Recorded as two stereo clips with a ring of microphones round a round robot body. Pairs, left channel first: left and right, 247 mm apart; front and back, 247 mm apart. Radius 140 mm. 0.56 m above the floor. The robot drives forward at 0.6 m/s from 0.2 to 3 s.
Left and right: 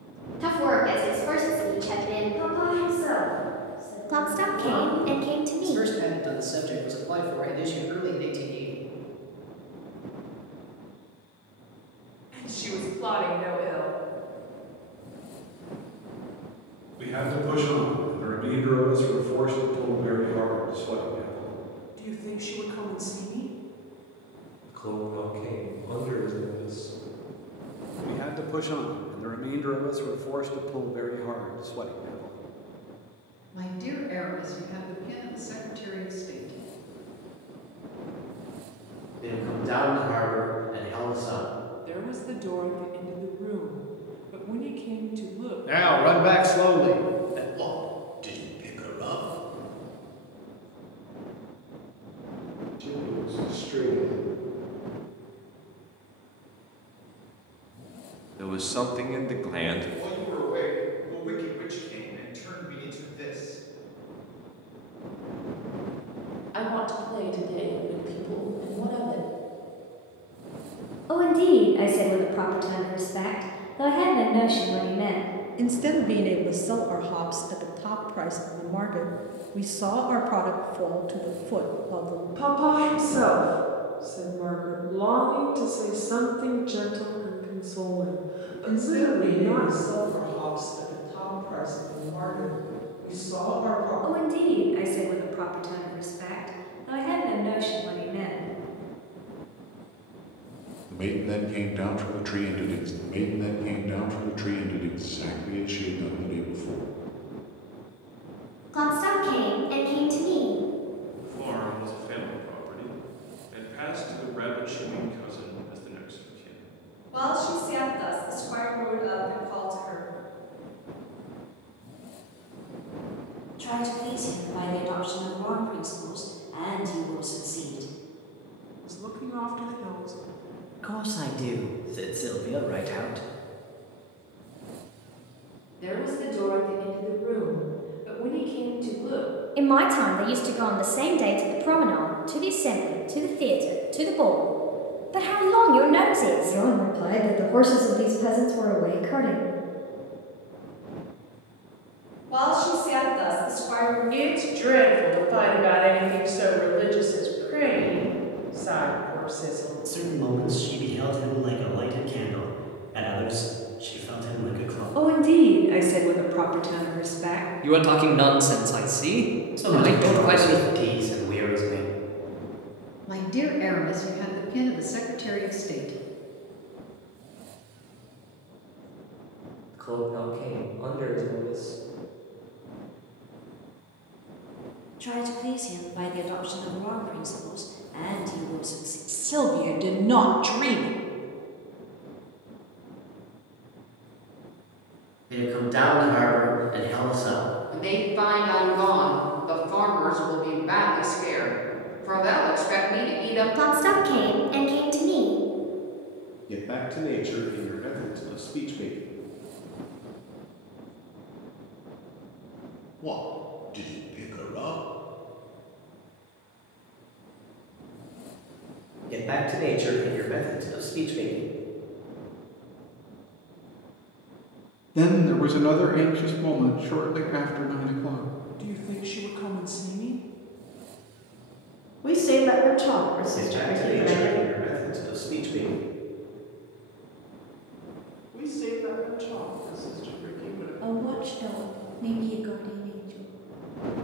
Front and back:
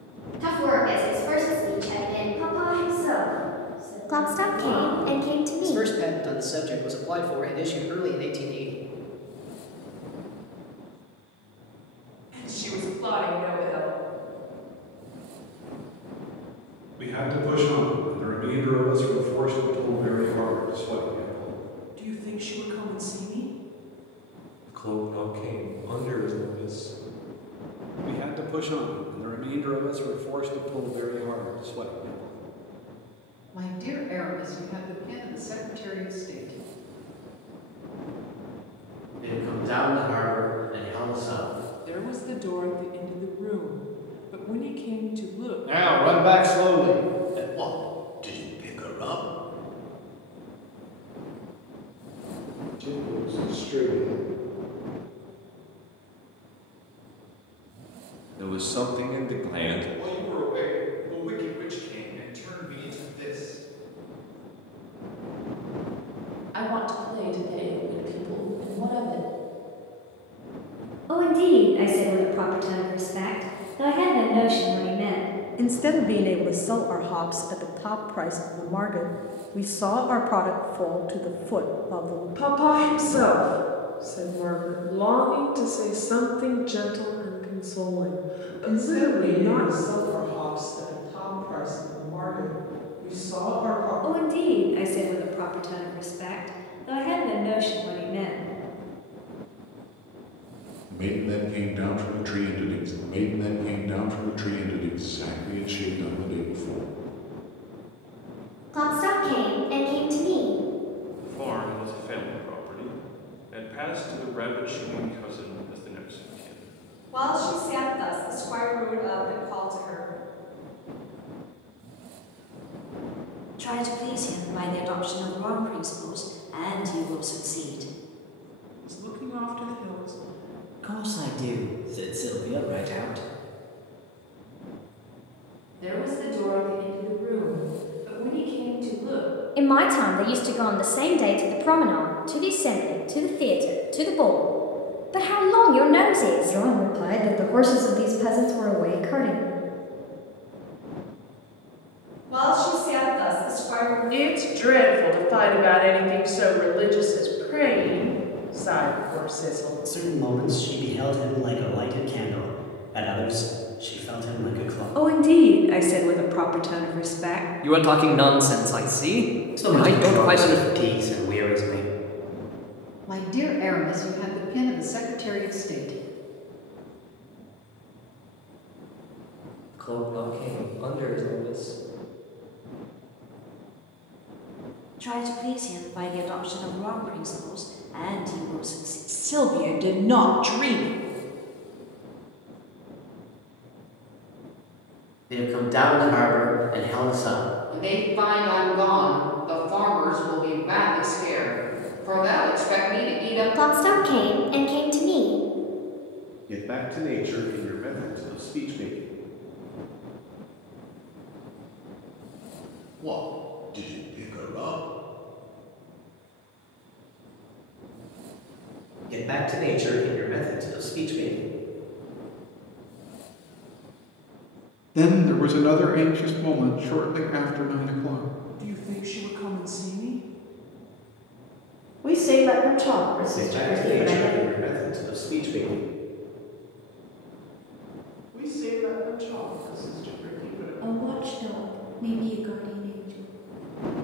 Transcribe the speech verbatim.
Tough work, as his first speech had been Papa himself. Klopstock came and came to me. His first patent on the subject was applied for and issued early in eighteen eighty. And she was plotting no ill. We have to push on, and the remainder of us were forced to pull very hard despite the outcome. Do you think she would come and see me? The clone now came under his notice. We had to push on, and the remainder of us were forced to pull very hard, sweating. My dear Aramis, you have the pen of the Secretary of State. Then come down the harbor and help us out. There was the door at the end of the room, but when he came to look... Now, run back slowly. And what? Did you pick her up? She was distributed. There was something in the gland. While you were away, a wicked witch came and turned me into this. I want to play today with people, and what of it? Oh, indeed, I said with a proper tone of respect, though I had no notion what he meant. Instead of being able to sell our hops at the top price of the market, we saw our product fall to the foot of the... Papa himself, said Margaret, longing to say something gentle and consoling. Instead of being able to sell our hops at the top price of the market, we saw our product... Oh, indeed, I said with a proper tone of respect, though I had no notion what he meant. The maiden then came down from the tree and did ex- the maiden then came down from the tree and did exactly as she had done the day before. Klopstock came and came to me. The farm was a family property, and passed to the rabbit-shooting cousin as the next of kin. While she sat thus, the squire rode up and called to her. Try to please him by the adoption of wrong principles, and you will succeed. He was looking off to the hills. Of course I do, said Sylvia right out. There was the door at the end of the room, but when he came to look... In my time, they used to go on the same day to the promenade, to the assembly, to the theatre, to the ball. But how long your nose is! John replied that the horses of these peasants were away carting. While she sat thus, the squire... It's dreadful to fight about anything so religious as praying, sighed poor Cecil. At certain moments she beheld him like a lighted candle. At others, she felt him like a clock. Oh, indeed, I said with a proper tone of respect. You are talking nonsense, I see. So much I don't quite fatigues and wearies me. My dear Aramis, you have the pen of the Secretary of State. Cloak now came under his notice. Try to please him by the adoption of wrong principles, and you will succeed. Sylvia did not dream it. They have come down the harbor and held us up. When they find I'm gone, the farmers will be badly scared, for they'll expect me to eat up... Klopstock came and came to me. Get back to nature in your methods of speech-making. What? Did you pick her up? Get back to nature in your methods of speech-making. Then there was another anxious moment shortly after nine o'clock. Do you think she would come and see me? We say let them talk, or Sister Get back to nature in your methods of speech-making. We say let them talk, or Sister Ricky, but... A watchdog may be a guardian angel.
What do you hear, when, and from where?
0.4 s a woman speaking: straight behind, 1.4 m
2.3 s a woman speaking: 95° left, 1.0 m; by 5.1 s 120° left, 1.1 m
4.1 s a woman speaking: 70° right, 0.7 m
5.6 s a man speaking: 90° right, 1.2 m
12.3 s a woman speaking: 175° left, 1.8 m
17.0 s a man speaking: 155° right, 1.7 m
22.0 s a woman speaking: 165° left, 1.2 m
24.7 s a man speaking: 40° left, 1.0 m
28.1 s a man speaking: 150° left, 0.6 m
33.5 s a woman speaking: 100° left, 1.4 m
39.2 s a man speaking: 165° left, 1.2 m
41.9 s a woman speaking: 50° right, 0.7 m
45.7 s a man speaking: 125° left, 0.8 m
47.5 s a man speaking: 80° right, 1.1 m
52.8 s a man speaking: 120° right, 1.7 m
58.4 s a man speaking: 175° right, 0.7 m
60.0 s a man speaking: 120° left, 1.9 m
66.5 s a woman speaking: 140° left, 1.5 m
71.1 s a woman speaking: 145° left, 0.7 m
75.6 s a woman speaking: 75° right, 0.6 m
82.3 s a woman speaking: 30° right, 0.8 m
88.7 s a woman speaking: 65° left, 1.7 m
94.0 s a woman speaking: 60° right, 1.3 m
100.9 s a man speaking: straight behind, 1.0 m
103.0 s a man speaking: 60° left, 0.8 m
108.7 s a woman speaking: 85° left, 1.6 m
111.2 s a man speaking: 85° right, 1.3 m
117.1 s a woman speaking: 85° left, 1.9 m
123.6 s a woman speaking: 25° left, 1.0 m
128.8 s a woman speaking: 155° right, 1.0 m
130.8 s a man speaking: 170° left, 0.7 m
135.8 s a woman speaking: 145° left, 1.1 m
139.6 s a man speaking: 50° right, 0.6 m
146.5 s a woman speaking: 90° left, 0.7 m
152.3 s a woman speaking: 140° left, 1.9 m
154.1 s a woman speaking: 45° right, 1.0 m
159.8 s a man speaking: 75° right, 1.3 m
164.9 s a woman speaking: 90° right, 0.9 m
167.6 s a man speaking: 105° right, 0.6 m
169.6 s a man speaking: 40° right, 1.0 m
173.1 s a woman speaking: 75° left, 0.9 m
179.7 s a man speaking: 35° right, 1.1 m
185.0 s a woman speaking: 85° left, 0.8 m
189.1 s a woman speaking: 140° right, 0.8 m
195.3 s a man speaking: 75° right, 1.7 m
197.7 s a woman speaking: 120° left, 1.8 m
203.6 s a woman speaking: 65° right, 0.9 m
206.5 s a man speaking: 110° left, 0.7 m
213.0 s a man speaking: 125° left, 0.7 m
219.1 s a man speaking: 175° right, 1.8 m
224.9 s a man speaking: 40° left, 0.7 m
228.6 s a woman speaking: 120° left, 0.6 m
232.0 s a woman speaking: 100° left, 1.2 m
233.3 s a man speaking: 115° right, 1.8 m
238.3 s a woman speaking: 150° left, 1.7 m
240.8 s a woman speaking: 130° right, 0.8 m